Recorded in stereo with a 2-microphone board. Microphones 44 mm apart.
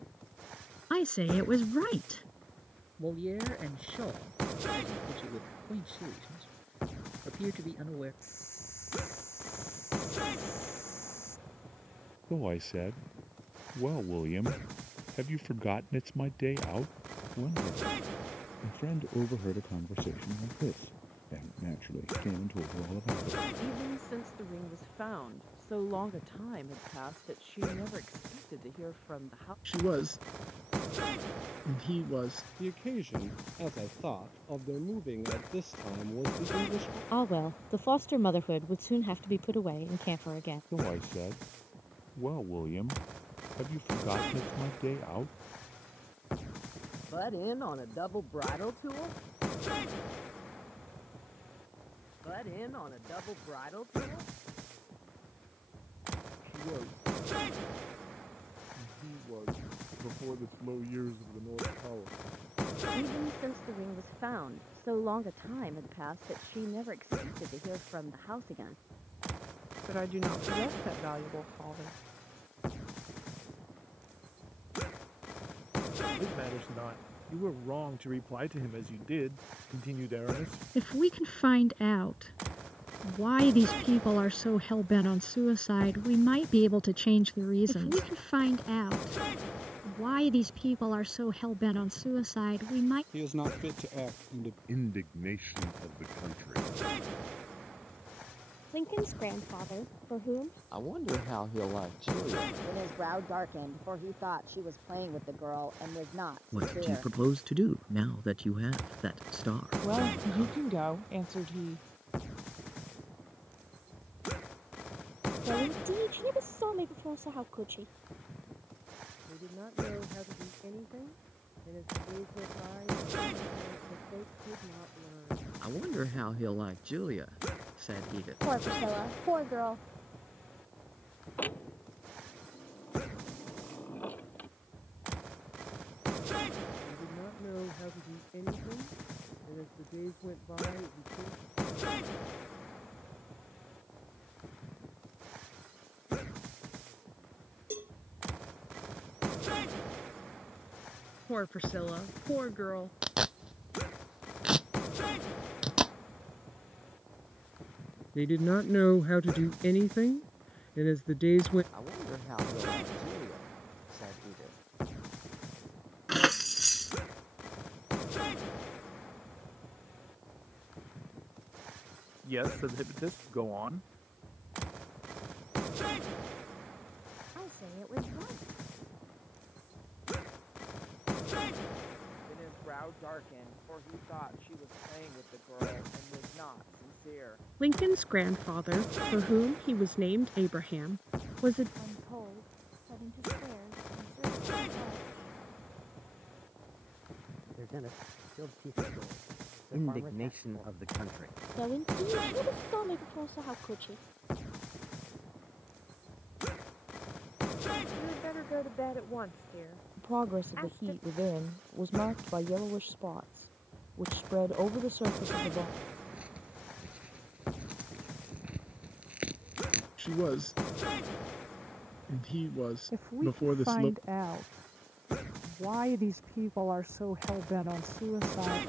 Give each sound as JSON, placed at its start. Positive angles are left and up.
{"t": 0.9, "sound": "a woman speaking", "side_deg": 25}
{"t": 3.0, "sound": "a man speaking", "side_deg": -25}
{"t": 8.2, "sound": "a hiss", "side_deg": 70}
{"t": 12.3, "sound": "a man speaking", "side_deg": 10}
{"t": 17.4, "sound": "a man speaking", "side_deg": 60}
{"t": 23.6, "sound": "a woman speaking", "side_deg": 0}
{"t": 29.6, "sound": "a man speaking", "side_deg": -15}
{"t": 32.6, "sound": "a man speaking", "side_deg": 0}
{"t": 37.1, "sound": "a woman speaking", "side_deg": 65}
{"t": 40.7, "sound": "a man speaking", "side_deg": 55}
{"t": 47.1, "sound": "a woman speaking", "side_deg": 70}
{"t": 52.2, "sound": "a woman speaking", "side_deg": 50}
{"t": 56.4, "sound": "a man speaking", "side_deg": -70}
{"t": 63.0, "sound": "a woman speaking", "side_deg": -65}
{"t": 69.9, "sound": "a woman speaking", "side_deg": -40}
{"t": 76.2, "sound": "a man speaking", "side_deg": -20}
{"t": 80.8, "sound": "a woman speaking", "side_deg": 25}
{"t": 87.7, "sound": "a woman speaking", "side_deg": -15}
{"t": 93.1, "sound": "a man speaking", "side_deg": -20}
{"t": 94.7, "sound": "a man speaking", "side_deg": -45}
{"t": 98.7, "sound": "a woman speaking", "side_deg": 65}
{"t": 100.7, "sound": "a woman speaking", "side_deg": 5}
{"t": 102.7, "sound": "a woman speaking", "side_deg": -70}
{"t": 106.5, "sound": "a man speaking", "side_deg": -20}
{"t": 109.8, "sound": "a woman speaking", "side_deg": -15}
{"t": 115.5, "sound": "a woman speaking", "side_deg": -65}
{"t": 119.3, "sound": "a woman speaking", "side_deg": -45}
{"t": 125.6, "sound": "a woman speaking", "side_deg": -25}
{"t": 128.4, "sound": "a woman speaking", "side_deg": -40}
{"t": 131.4, "sound": "a clunk", "side_deg": 40}
{"t": 136.8, "sound": "a woman speaking", "side_deg": 85}
{"t": 147.7, "sound": "a cowbell", "side_deg": -60}
{"t": 151.3, "sound": "a woman speaking", "side_deg": 35}
{"t": 153.0, "sound": "tearing paper", "side_deg": -20}
{"t": 158.2, "sound": "a woman speaking", "side_deg": 25}
{"t": 161.7, "sound": "a woman speaking", "side_deg": -20}
{"t": 166.1, "sound": "keys jangling", "side_deg": 0}
{"t": 172.2, "sound": "a man speaking", "side_deg": -65}
{"t": 177.3, "sound": "a woman speaking", "side_deg": -45}
{"t": 182.3, "sound": "a woman speaking", "side_deg": 30}
{"t": 187.6, "sound": "a woman speaking", "side_deg": -30}
{"t": 191.8, "sound": "a woman speaking", "side_deg": -75}
{"t": 197.6, "sound": "a man speaking", "side_deg": -65}
{"t": 199.7, "sound": "a man speaking", "side_deg": -35}
{"t": 201.6, "sound": "a woman speaking", "side_deg": 40}
{"t": 208.0, "sound": "a woman speaking", "side_deg": 70}
{"t": 210.0, "sound": "a woman speaking", "side_deg": -50}
{"t": 215.8, "sound": "tearing paper", "side_deg": -30}
{"t": 220.0, "sound": "a man speaking", "side_deg": 15}
{"t": 222.9, "sound": "a woman speaking", "side_deg": -75}